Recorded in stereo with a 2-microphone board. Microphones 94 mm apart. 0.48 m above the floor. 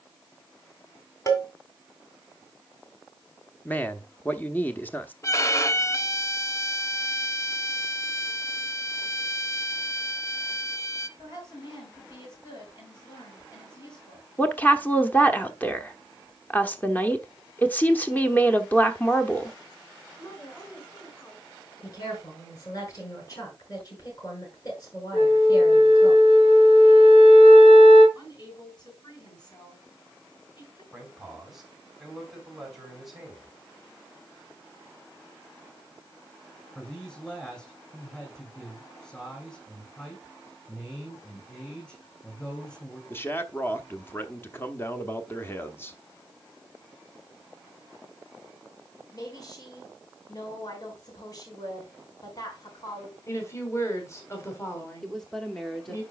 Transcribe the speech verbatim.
Man, what you need is not... Perhaps a man could be as good and as learned and as useful. What castle is that out there? Asked the knight. It seems to me made of black marble. Mother, only think of it. Be careful in selecting your chuck that you pick one that fits the wire fairly close. Unable to free himself, Frank paused and looked at the ledger in his hand. For these last, he had to give size and height, name and age of those who were... The shack rocked and threatened to come down about their heads. Maybe she... No, I don't suppose she would. But that Hakal... In a few words of the following, it was but a marriage of...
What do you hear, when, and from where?
1.3 s a cowbell: 35° left (ahead or behind), 1.9 m
3.6 s a man speaking: 20° left (ahead or behind), 0.8 m
5.2 s a violin: 30° left (ahead or behind), 0.8 m
11.2 s a woman speaking: 50° left (ahead or behind), 7 m
14.4 s a woman speaking: 20° left (ahead or behind), 1.0 m
20.2 s a woman speaking: 40° left (ahead or behind), 6 m
21.8 s a woman speaking: 40° left (ahead or behind), 6 m
25.1 s a flute: 75° left (ahead or behind), 2.5 m
28.1 s a woman speaking: 50° left (ahead or behind), 7 m
30.9 s a man speaking: 5° right (ahead or behind), 4.5 m
36.8 s a man speaking: 10° left (ahead or behind), 6 m
43.1 s a man speaking: 25° left (ahead or behind), 1.0 m
49.1 s a woman speaking: 40° left (ahead or behind), 4.5 m
53.3 s a woman speaking: 30° left (ahead or behind), 2.5 m
55.0 s a woman speaking: 5° left (ahead or behind), 1.0 m